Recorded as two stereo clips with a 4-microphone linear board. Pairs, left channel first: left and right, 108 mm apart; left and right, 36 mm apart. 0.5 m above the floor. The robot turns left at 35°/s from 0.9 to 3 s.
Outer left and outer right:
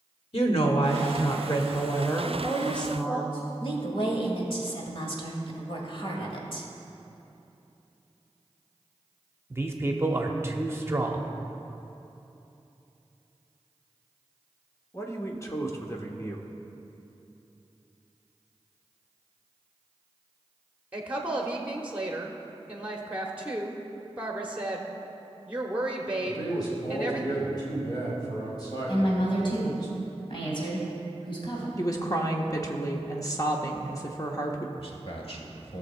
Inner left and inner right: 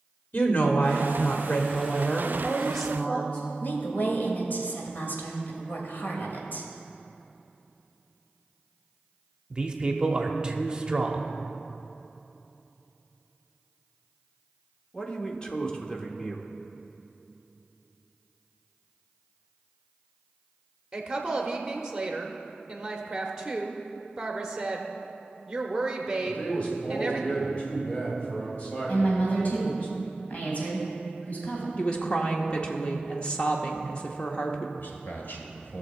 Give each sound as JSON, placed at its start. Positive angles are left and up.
{"t": 0.3, "sound": "a woman speaking", "azimuth_deg": 75, "distance_m": 1.4}
{"t": 2.2, "sound": "a woman speaking", "side_deg": 35, "distance_m": 1.3}
{"t": 3.6, "sound": "a woman speaking", "side_deg": 55, "distance_m": 1.8}
{"t": 9.5, "sound": "a man speaking", "side_deg": -25, "distance_m": 0.9}
{"t": 14.9, "sound": "a man speaking", "side_deg": 25, "distance_m": 1.1}
{"t": 20.9, "sound": "a woman speaking", "side_deg": -10, "distance_m": 1.0}
{"t": 26.3, "sound": "a man speaking", "side_deg": 40, "distance_m": 3.5}
{"t": 28.9, "sound": "a woman speaking", "side_deg": 50, "distance_m": 2.5}
{"t": 31.8, "sound": "a woman speaking", "side_deg": 30, "distance_m": 0.8}
{"t": 34.8, "sound": "a man speaking", "side_deg": 60, "distance_m": 1.7}